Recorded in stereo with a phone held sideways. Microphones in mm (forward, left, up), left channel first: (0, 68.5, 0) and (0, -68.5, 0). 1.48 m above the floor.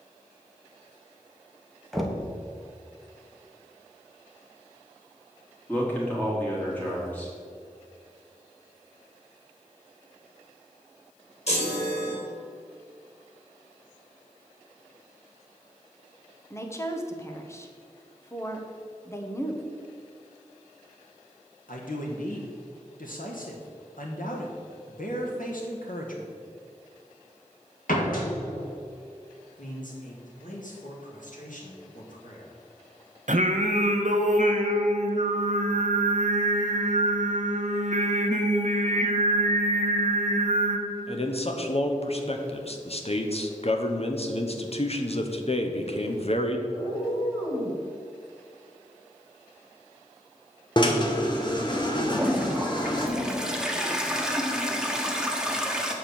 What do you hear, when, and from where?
1.9 s knocking: centre (ahead or behind), 1.0 m
5.7 s a man speaking: 10° left (ahead or behind), 2.5 m
11.5 s a chime: 50° left (ahead or behind), 2.5 m
16.5 s a woman speaking: 20° left (ahead or behind), 1.0 m
21.7 s a man speaking: 80° left, 1.2 m
27.9 s a door slam: 80° left, 1.8 m
29.6 s a man speaking: 70° left (ahead or behind), 2.0 m
33.3 s singing: 65° right (ahead or behind), 0.9 m
41.1 s a man speaking: 45° left (ahead or behind), 0.9 m
46.7 s a cat meowing: 40° left (ahead or behind), 2.0 m
50.8 s a drill: 35° left (ahead or behind), 1.1 m
52.1 s a toilet flushing: 5° right (ahead or behind), 1.0 m